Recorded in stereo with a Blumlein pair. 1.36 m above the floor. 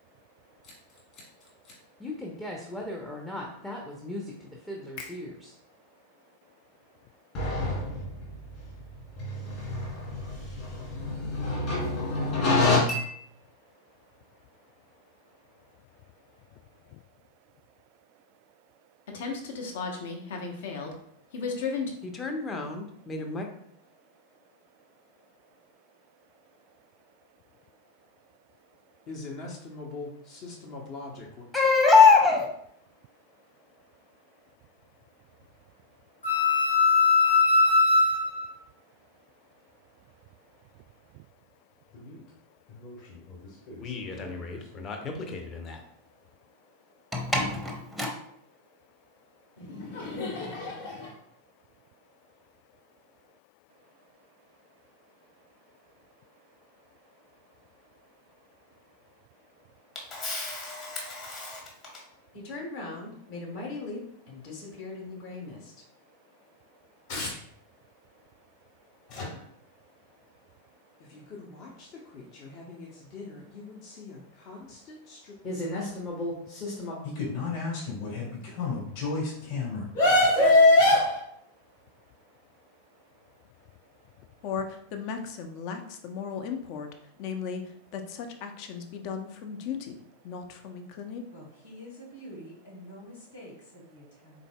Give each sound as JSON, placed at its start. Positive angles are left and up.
{"t": 0.6, "sound": "scissors", "azimuth_deg": 35, "distance_m": 1.7}
{"t": 2.0, "sound": "a woman speaking", "azimuth_deg": 10, "distance_m": 0.6}
{"t": 5.0, "sound": "a finger snap", "azimuth_deg": 45, "distance_m": 0.7}
{"t": 7.3, "sound": "a sliding door", "azimuth_deg": 40, "distance_m": 2.0}
{"t": 12.9, "sound": "a clink", "azimuth_deg": 30, "distance_m": 1.5}
{"t": 19.1, "sound": "a woman speaking", "azimuth_deg": 55, "distance_m": 0.8}
{"t": 22.0, "sound": "a woman speaking", "azimuth_deg": 20, "distance_m": 0.7}
{"t": 29.1, "sound": "a man speaking", "azimuth_deg": 40, "distance_m": 0.7}
{"t": 31.5, "sound": "a baby crying", "azimuth_deg": 10, "distance_m": 0.9}
{"t": 36.2, "sound": "a flute", "azimuth_deg": 70, "distance_m": 1.3}
{"t": 41.9, "sound": "a man speaking", "azimuth_deg": 40, "distance_m": 1.2}
{"t": 43.8, "sound": "a man speaking", "azimuth_deg": 25, "distance_m": 0.8}
{"t": 47.1, "sound": "a door slam", "azimuth_deg": -5, "distance_m": 0.7}
{"t": 49.6, "sound": "laughter", "azimuth_deg": 55, "distance_m": 1.4}
{"t": 60.0, "sound": "a camera shutter", "azimuth_deg": 30, "distance_m": 1.2}
{"t": 62.3, "sound": "a woman speaking", "azimuth_deg": 50, "distance_m": 1.3}
{"t": 67.1, "sound": "tearing paper", "azimuth_deg": 50, "distance_m": 1.5}
{"t": 69.1, "sound": "a microwave", "azimuth_deg": 40, "distance_m": 1.6}
{"t": 71.0, "sound": "a woman speaking", "azimuth_deg": 40, "distance_m": 0.7}
{"t": 75.4, "sound": "a man speaking", "azimuth_deg": 35, "distance_m": 1.0}
{"t": 77.0, "sound": "a man speaking", "azimuth_deg": 50, "distance_m": 2.0}
{"t": 80.0, "sound": "a scream", "azimuth_deg": 60, "distance_m": 2.0}
{"t": 84.4, "sound": "a woman speaking", "azimuth_deg": 45, "distance_m": 0.6}
{"t": 91.3, "sound": "a woman speaking", "azimuth_deg": 70, "distance_m": 1.9}